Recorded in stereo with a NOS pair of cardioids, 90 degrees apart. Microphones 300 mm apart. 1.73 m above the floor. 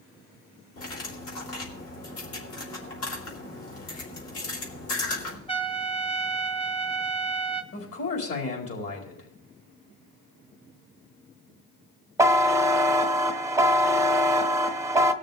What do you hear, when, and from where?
0.8 s cutlery clinking: 55° left, 3.5 m
5.5 s a trumpet: 15° left, 1.5 m
7.7 s a man speaking: 50° left, 4.5 m
12.2 s a buzzer: 10° right, 1.0 m